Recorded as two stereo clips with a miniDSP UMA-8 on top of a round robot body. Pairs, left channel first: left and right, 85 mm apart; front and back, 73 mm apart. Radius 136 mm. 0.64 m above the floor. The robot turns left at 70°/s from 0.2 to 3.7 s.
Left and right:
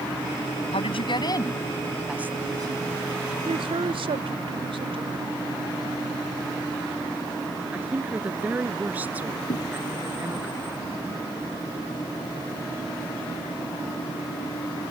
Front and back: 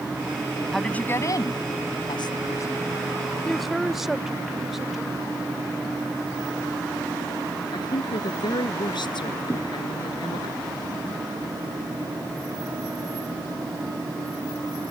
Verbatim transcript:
How did you get in? He's very subject to it, subject. I think we're the very worst sort.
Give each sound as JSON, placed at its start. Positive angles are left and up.
{"t": 0.7, "sound": "a woman speaking", "azimuth_deg": 90}
{"t": 3.5, "sound": "a man speaking", "azimuth_deg": -75}
{"t": 7.7, "sound": "a woman speaking", "azimuth_deg": -15}
{"t": 9.5, "sound": "a thud", "azimuth_deg": 65}